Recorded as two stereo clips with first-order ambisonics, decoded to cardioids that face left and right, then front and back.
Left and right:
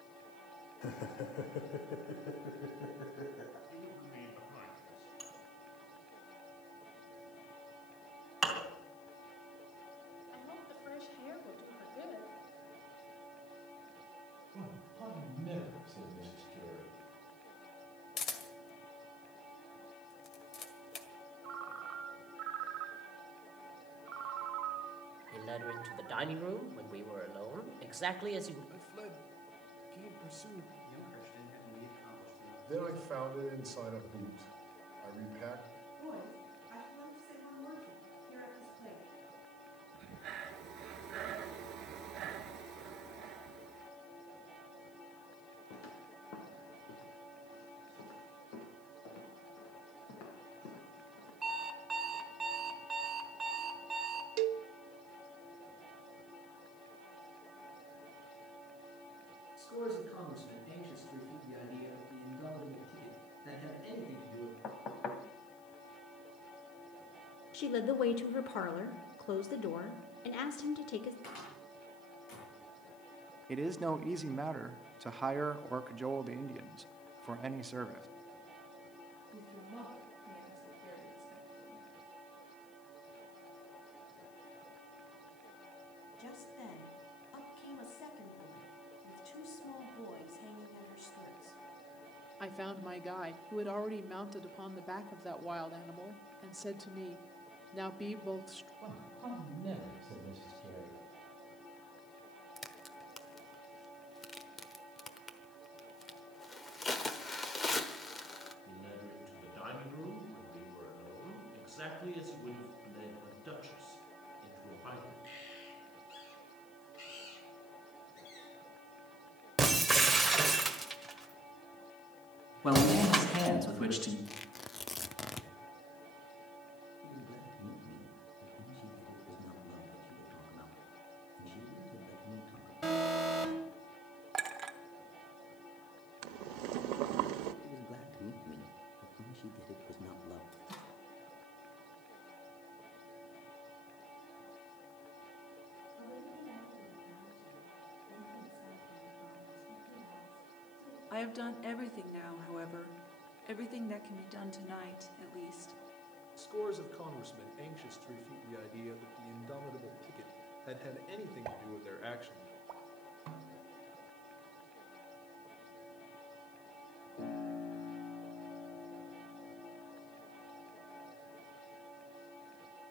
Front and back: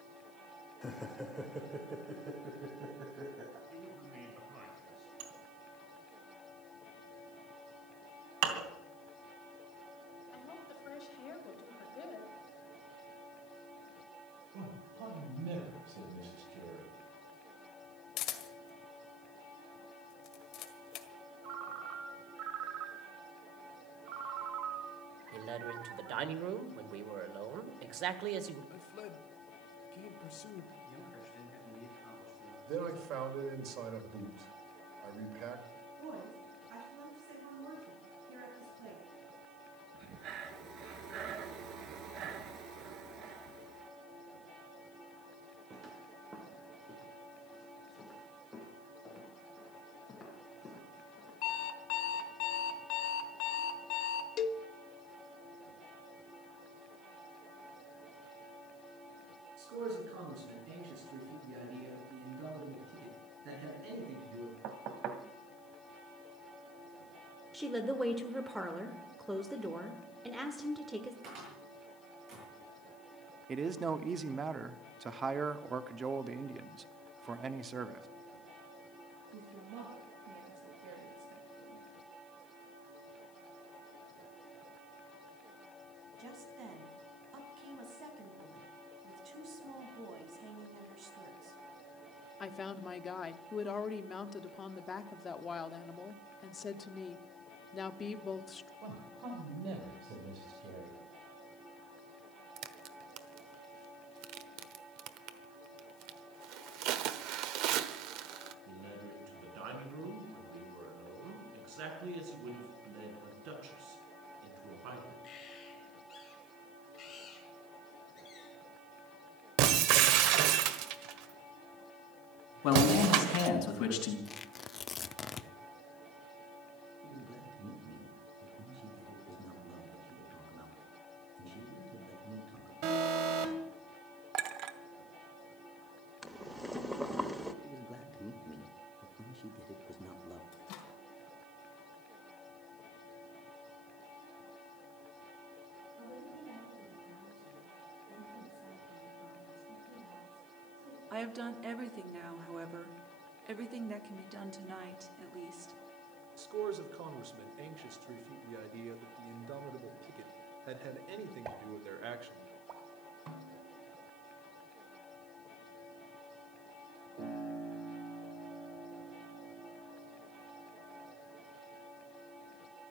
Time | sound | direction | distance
0.8 | laughter | 75° left | 1.6 m
3.7 | a man speaking | 115° left | 3 m
5.2 | dishes clattering | straight behind | 3 m
10.3 | a woman speaking | 55° left | 3.5 m
14.5 | a man speaking | 170° right | 9 m
18.2 | a camera shutter | 35° left | 1.9 m
21.4 | a ringtone | 140° right | 1.6 m
25.3 | a man speaking | 165° right | 1.7 m
28.7 | a man speaking | 5° left | 1.7 m
30.9 | a man speaking | 80° left | 7 m
32.7 | a man speaking | 155° right | 2.5 m
36.0 | a woman speaking | 165° left | 7.5 m
39.9 | breathing | 140° right | 1.2 m
45.7 | footsteps | 115° left | 4 m
51.4 | an alarm clock | 10° right | 2.5 m
54.4 | a cowbell | 55° right | 0.6 m
59.6 | a man speaking | 150° left | 6.5 m
64.6 | knocking | 145° left | 2 m
67.5 | a woman speaking | 95° left | 1.2 m
71.2 | a cupboard door | 135° left | 8.5 m
73.5 | a man speaking | 155° right | 0.7 m
79.3 | a woman speaking | 175° left | 10 m
86.2 | a woman speaking | 130° left | 3.5 m
92.4 | a woman speaking | straight ahead | 0.7 m
98.8 | a man speaking | 150° right | 3 m
102.6 | a crack | 165° left | 1.1 m
108.7 | a man speaking | 165° left | 6 m
115.2 | a bird | 60° left | 6 m
119.6 | breaking glass | 175° right | 1.3 m
122.6 | a man speaking | 25° left | 4 m
124.2 | tearing paper | 35° left | 0.5 m
127.0 | a man speaking | 125° left | 6 m
132.8 | an alarm | 175° left | 2.5 m
134.3 | a clink | 160° right | 1.0 m
136.2 | boiling | 95° right | 1.0 m
137.6 | a man speaking | 95° left | 1.0 m
140.5 | a microwave | 25° left | 3.5 m
146.0 | a woman speaking | 110° left | 7.5 m
151.1 | a woman speaking | 140° left | 1.2 m
156.4 | a man speaking | 170° left | 1.5 m
161.4 | a pop | 130° right | 2.0 m
163.3 | a snare drum | 125° right | 1.7 m
167.2 | a piano | 135° left | 5.5 m